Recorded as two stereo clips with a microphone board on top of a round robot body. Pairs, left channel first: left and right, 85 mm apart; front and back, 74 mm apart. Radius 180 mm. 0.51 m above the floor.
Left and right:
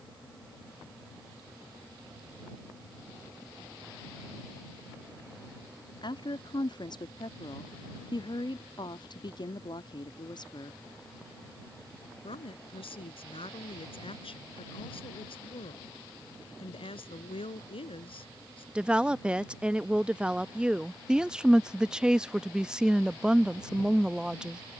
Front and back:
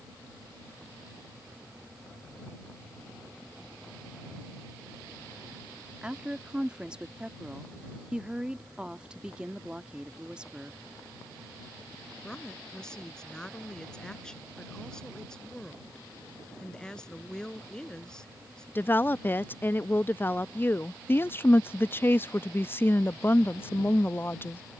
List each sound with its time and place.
6.0 s a woman speaking: 105° left
12.2 s a woman speaking: 80° left
18.8 s a woman speaking: 25° right
21.1 s a woman speaking: 20° right